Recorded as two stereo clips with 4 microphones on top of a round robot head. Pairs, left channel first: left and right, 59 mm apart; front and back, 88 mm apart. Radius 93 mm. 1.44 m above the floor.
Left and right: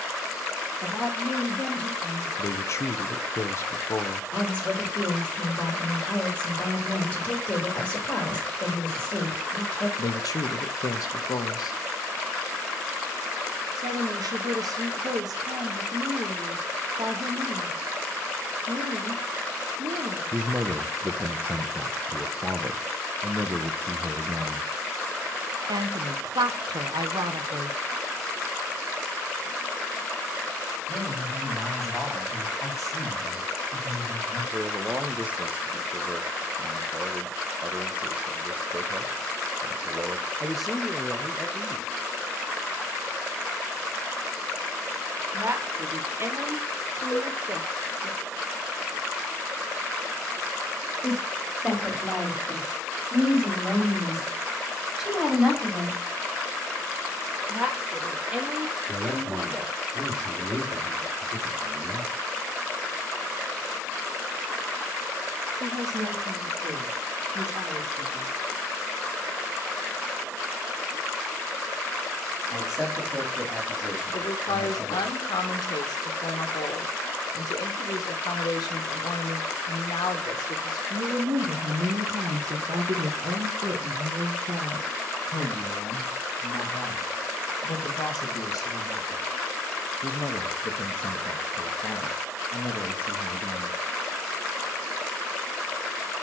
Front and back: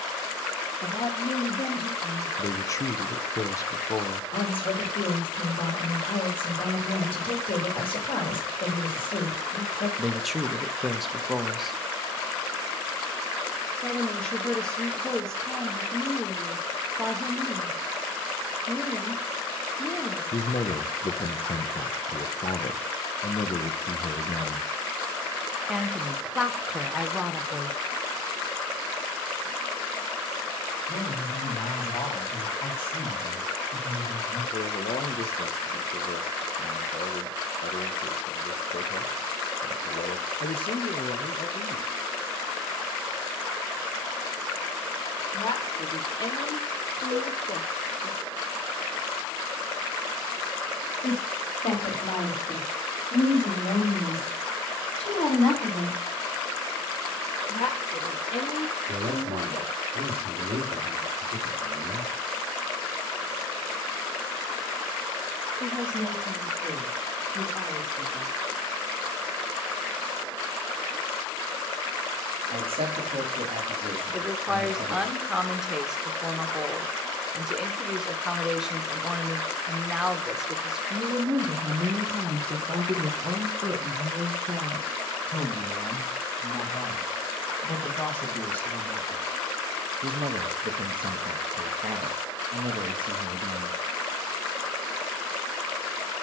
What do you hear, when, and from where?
0.8 s a woman speaking: 20° left, 2 m
2.4 s a man speaking: 50° left, 0.7 m
4.3 s a woman speaking: 20° left, 3 m
10.0 s a man speaking: 90° left, 0.9 m
13.8 s a woman speaking: 85° right, 1.8 m
20.3 s a man speaking: 30° right, 0.6 m
25.7 s a woman speaking: 95° right, 0.9 m
30.9 s a man speaking: straight ahead, 3.5 m
34.5 s a man speaking: 25° right, 0.9 m
40.4 s a man speaking: 5° right, 1.0 m
45.3 s a woman speaking: 45° right, 1.3 m
47.1 s a cowbell: 115° right, 3.5 m
51.0 s a woman speaking: 5° right, 4 m
57.5 s a woman speaking: 20° right, 1.8 m
58.9 s a man speaking: 170° right, 2.5 m
65.6 s a woman speaking: 100° right, 2 m
72.5 s a man speaking: 175° right, 3 m
74.1 s a woman speaking: 95° left, 1.2 m
80.9 s a woman speaking: 120° right, 1.3 m
85.3 s a man speaking: 70° left, 1.9 m
90.0 s a man speaking: 155° left, 0.9 m